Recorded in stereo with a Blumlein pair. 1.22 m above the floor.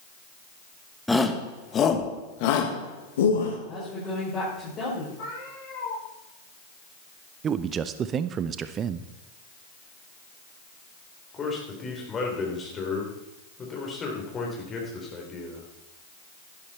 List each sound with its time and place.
1.1 s a shout: 5° left, 1.6 m; by 3.6 s 65° left, 2.5 m
3.7 s a woman speaking: 25° left, 6.5 m
5.2 s a cat meowing: 40° left, 6.5 m
7.4 s a man speaking: 25° right, 0.6 m
11.3 s a man speaking: 20° left, 4 m